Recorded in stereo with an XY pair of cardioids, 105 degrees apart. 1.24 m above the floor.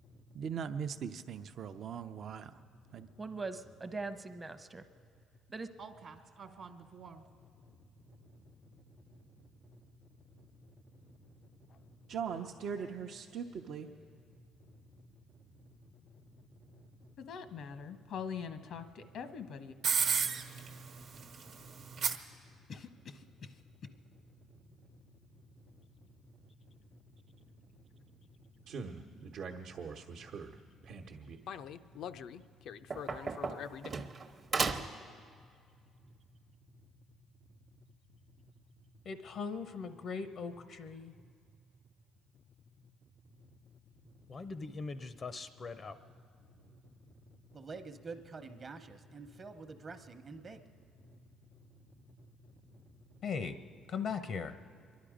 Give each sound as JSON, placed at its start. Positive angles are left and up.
{"t": 0.3, "sound": "a man speaking", "azimuth_deg": -55, "distance_m": 0.6}
{"t": 3.2, "sound": "a woman speaking", "azimuth_deg": -20, "distance_m": 0.8}
{"t": 5.8, "sound": "a woman speaking", "azimuth_deg": -65, "distance_m": 1.2}
{"t": 12.1, "sound": "a woman speaking", "azimuth_deg": -65, "distance_m": 0.7}
{"t": 17.2, "sound": "a woman speaking", "azimuth_deg": 65, "distance_m": 0.9}
{"t": 19.8, "sound": "a hiss", "azimuth_deg": -60, "distance_m": 1.1}
{"t": 22.7, "sound": "a cough", "azimuth_deg": 50, "distance_m": 0.7}
{"t": 28.7, "sound": "a man speaking", "azimuth_deg": -65, "distance_m": 1.0}
{"t": 31.5, "sound": "a man speaking", "azimuth_deg": 70, "distance_m": 0.5}
{"t": 32.9, "sound": "knocking", "azimuth_deg": -40, "distance_m": 0.9}
{"t": 39.0, "sound": "a woman speaking", "azimuth_deg": 60, "distance_m": 0.7}
{"t": 44.3, "sound": "a man speaking", "azimuth_deg": 35, "distance_m": 0.6}
{"t": 47.5, "sound": "a man speaking", "azimuth_deg": -40, "distance_m": 1.0}
{"t": 53.2, "sound": "a man speaking", "azimuth_deg": 55, "distance_m": 0.7}